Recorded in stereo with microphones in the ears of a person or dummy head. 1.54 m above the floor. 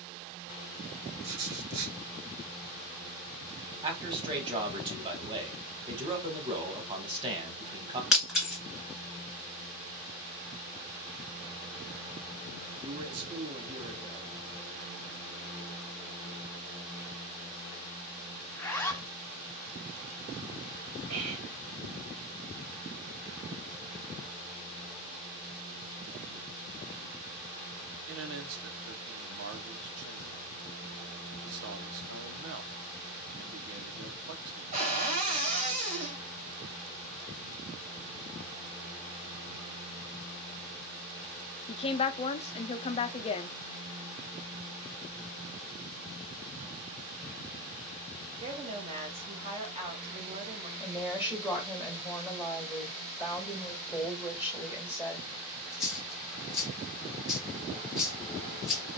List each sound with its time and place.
1.2 s writing: 85° right, 2.5 m
3.8 s a man speaking: 25° right (ahead or behind), 1.7 m
8.1 s breaking glass: 5° right (ahead or behind), 1.9 m
12.8 s a man speaking: 25° right (ahead or behind), 1.0 m
18.5 s a zipper: 10° left (ahead or behind), 0.6 m
21.1 s whispering: 90° right, 2.5 m
28.1 s a man speaking: 70° right (ahead or behind), 1.0 m
34.7 s a cupboard door: 40° right (ahead or behind), 2.5 m
41.7 s a woman speaking: 30° left (ahead or behind), 0.6 m
48.4 s a woman speaking: 30° right (ahead or behind), 1.7 m
50.8 s a woman speaking: 5° right (ahead or behind), 1.9 m
55.7 s a dropped coin: 5° right (ahead or behind), 0.9 m